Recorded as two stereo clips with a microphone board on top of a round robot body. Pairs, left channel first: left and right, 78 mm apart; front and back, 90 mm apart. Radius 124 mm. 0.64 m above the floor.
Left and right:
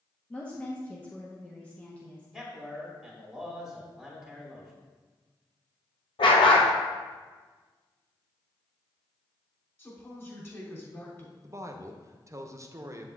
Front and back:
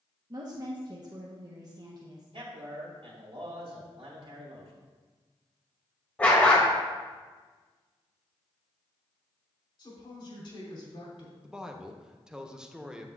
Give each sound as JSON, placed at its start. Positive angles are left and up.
{"t": 0.3, "sound": "a woman speaking", "azimuth_deg": 155, "distance_m": 1.0}
{"t": 2.3, "sound": "a man speaking", "azimuth_deg": 180, "distance_m": 2.5}
{"t": 6.2, "sound": "a dog barking", "azimuth_deg": 75, "distance_m": 1.2}
{"t": 9.8, "sound": "a woman speaking", "azimuth_deg": 30, "distance_m": 3.0}
{"t": 11.4, "sound": "a woman speaking", "azimuth_deg": -100, "distance_m": 0.9}